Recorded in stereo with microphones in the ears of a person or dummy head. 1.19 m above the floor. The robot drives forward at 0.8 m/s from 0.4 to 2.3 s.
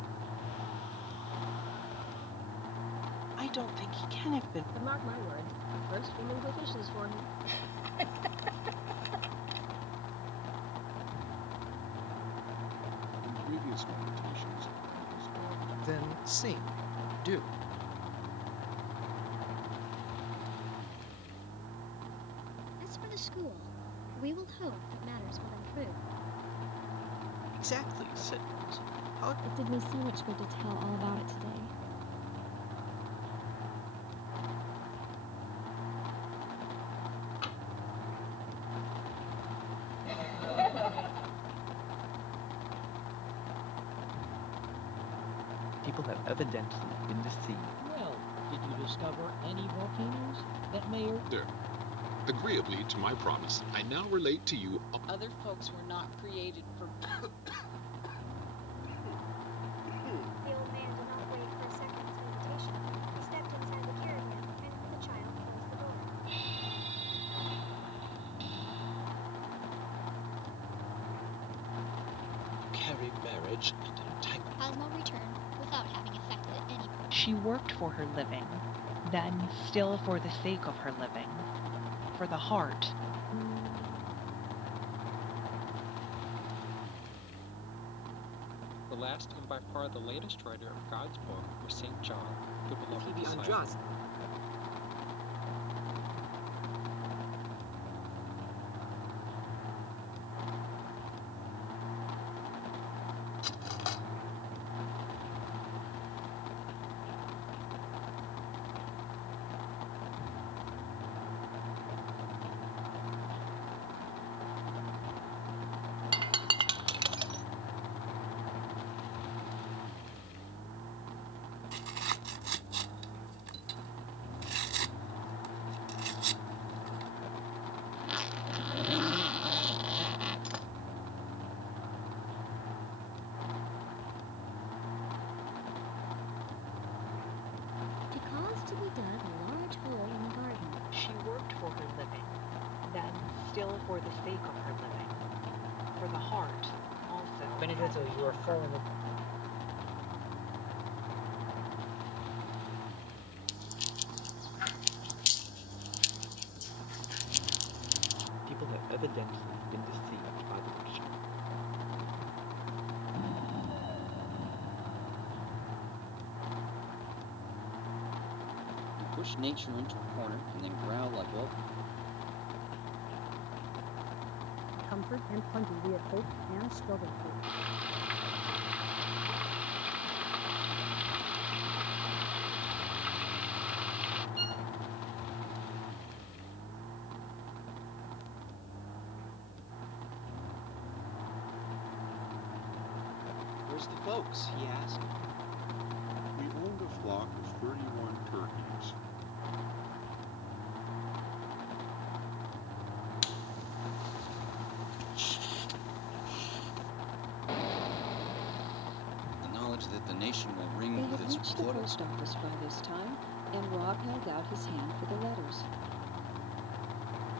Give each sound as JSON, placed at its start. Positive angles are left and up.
{"t": 3.4, "sound": "a woman speaking", "side_deg": 0}
{"t": 4.7, "sound": "a woman speaking", "side_deg": -20}
{"t": 7.5, "sound": "a giggle", "side_deg": -15}
{"t": 13.2, "sound": "a man speaking", "side_deg": -55}
{"t": 15.8, "sound": "a man speaking", "side_deg": 60}
{"t": 22.8, "sound": "a woman speaking", "side_deg": -45}
{"t": 27.5, "sound": "a man speaking", "side_deg": 70}
{"t": 29.4, "sound": "a woman speaking", "side_deg": -30}
{"t": 37.4, "sound": "tapping", "side_deg": 35}
{"t": 40.0, "sound": "laughter", "side_deg": 10}
{"t": 45.8, "sound": "a man speaking", "side_deg": 10}
{"t": 47.8, "sound": "a man speaking", "side_deg": -30}
{"t": 51.3, "sound": "a man speaking", "side_deg": -60}
{"t": 55.1, "sound": "a woman speaking", "side_deg": 35}
{"t": 57.0, "sound": "a cough", "side_deg": 25}
{"t": 60.4, "sound": "a woman speaking", "side_deg": -50}
{"t": 66.3, "sound": "a squeak", "side_deg": -35}
{"t": 72.6, "sound": "a man speaking", "side_deg": 30}
{"t": 74.6, "sound": "a woman speaking", "side_deg": 30}
{"t": 77.1, "sound": "a woman speaking", "side_deg": 0}
{"t": 83.3, "sound": "a guitar", "side_deg": 60}
{"t": 88.9, "sound": "a man speaking", "side_deg": 35}
{"t": 92.9, "sound": "a man speaking", "side_deg": -85}
{"t": 103.4, "sound": "cutlery clinking", "side_deg": 70}
{"t": 116.1, "sound": "breaking glass", "side_deg": -25}
{"t": 121.7, "sound": "tearing paper", "side_deg": -55}
{"t": 128.0, "sound": "a zipper", "side_deg": -10}
{"t": 138.1, "sound": "a woman speaking", "side_deg": -40}
{"t": 140.9, "sound": "a woman speaking", "side_deg": 10}
{"t": 147.6, "sound": "a man speaking", "side_deg": 40}
{"t": 153.5, "sound": "a rattle", "side_deg": 35}
{"t": 158.5, "sound": "a man speaking", "side_deg": -40}
{"t": 163.2, "sound": "an explosion", "side_deg": 65}
{"t": 169.0, "sound": "a man speaking", "side_deg": -30}
{"t": 174.8, "sound": "a woman speaking", "side_deg": 60}
{"t": 177.4, "sound": "frying", "side_deg": -5}
{"t": 184.4, "sound": "a violin", "side_deg": -35}
{"t": 193.7, "sound": "a man speaking", "side_deg": 30}
{"t": 196.4, "sound": "a man speaking", "side_deg": 70}
{"t": 203.2, "sound": "writing", "side_deg": 70}
{"t": 207.5, "sound": "an explosion", "side_deg": 20}
{"t": 209.4, "sound": "a man speaking", "side_deg": 60}
{"t": 211.0, "sound": "a woman speaking", "side_deg": -30}